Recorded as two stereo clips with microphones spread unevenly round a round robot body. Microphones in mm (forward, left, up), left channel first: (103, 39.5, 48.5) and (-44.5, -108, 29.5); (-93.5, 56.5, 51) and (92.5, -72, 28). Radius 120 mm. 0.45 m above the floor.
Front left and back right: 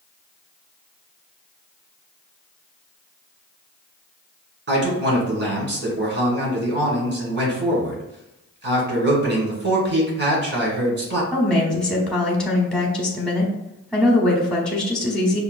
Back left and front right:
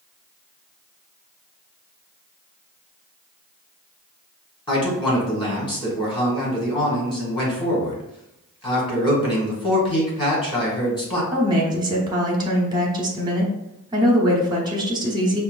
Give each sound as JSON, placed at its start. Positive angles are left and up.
{"t": 4.7, "sound": "a man speaking", "azimuth_deg": -145, "distance_m": 1.8}
{"t": 11.3, "sound": "a woman speaking", "azimuth_deg": -50, "distance_m": 1.0}